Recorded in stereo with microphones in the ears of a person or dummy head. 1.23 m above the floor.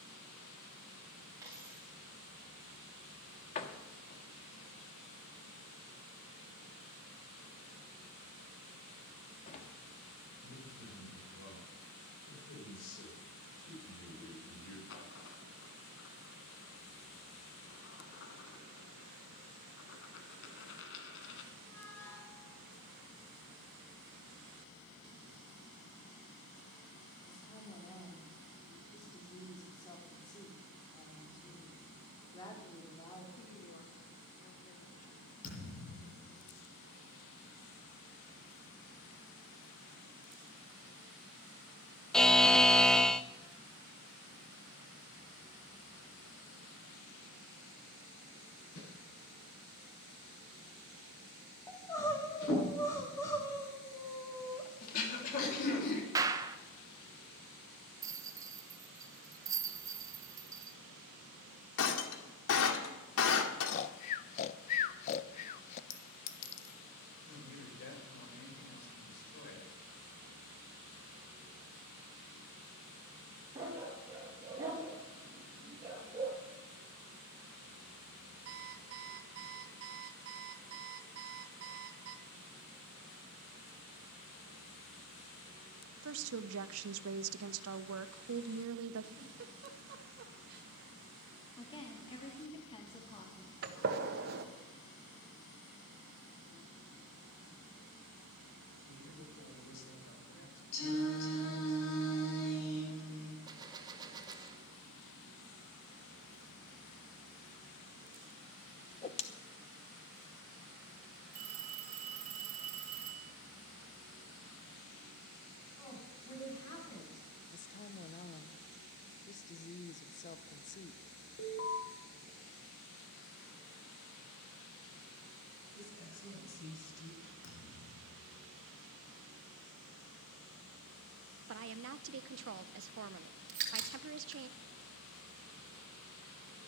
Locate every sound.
1.4 s a dropped coin: 15° right (ahead or behind), 5.5 m
3.5 s a door slam: 40° left (ahead or behind), 1.5 m
10.4 s a man speaking: 70° left (ahead or behind), 6.5 m
14.9 s a dropped coin: 65° left (ahead or behind), 2.5 m
21.5 s a squeak: 10° left (ahead or behind), 4.5 m
27.3 s a woman speaking: 25° left (ahead or behind), 4 m
33.4 s a woman speaking: 55° left (ahead or behind), 2.5 m
35.4 s a thud: 30° left (ahead or behind), 9.5 m
42.1 s a buzzer: 5° left (ahead or behind), 0.5 m
48.8 s a whoosh: 65° left (ahead or behind), 9 m
51.7 s crying: 15° left (ahead or behind), 3 m
54.8 s throat clearing: 50° left (ahead or behind), 3.5 m
56.1 s a clap: 20° right (ahead or behind), 1.0 m
58.0 s a rattle: 20° right (ahead or behind), 0.6 m
61.8 s breaking glass: 80° left, 2.0 m
63.7 s snoring: 40° left (ahead or behind), 0.5 m
65.9 s a clink: 70° left (ahead or behind), 1.5 m
67.3 s a man speaking: 60° left (ahead or behind), 6 m
73.5 s a dog barking: 15° right (ahead or behind), 6 m
78.5 s an alarm clock: 60° right (ahead or behind), 1.9 m
86.0 s a woman speaking: 80° right, 0.9 m
89.2 s a giggle: 60° right (ahead or behind), 1.9 m
91.6 s a woman speaking: 30° left (ahead or behind), 3 m
93.6 s a gunshot: 60° right (ahead or behind), 1.4 m
98.9 s a man speaking: 80° left, 6 m
100.7 s singing: 65° left (ahead or behind), 8 m
103.5 s a gunshot: 25° right (ahead or behind), 1.0 m
108.9 s a whoosh: 35° left (ahead or behind), 0.9 m
111.3 s a phone ringing: 40° right (ahead or behind), 2.5 m
115.8 s a woman speaking: 20° left (ahead or behind), 8.5 m
117.5 s a woman speaking: 40° left (ahead or behind), 0.7 m
121.4 s an alarm: 55° left (ahead or behind), 1.7 m
125.7 s a woman speaking: 75° left (ahead or behind), 8 m
127.4 s a thud: 75° left (ahead or behind), 6 m
131.5 s a woman speaking: 70° right (ahead or behind), 0.6 m
133.5 s a crack: 45° right (ahead or behind), 2.5 m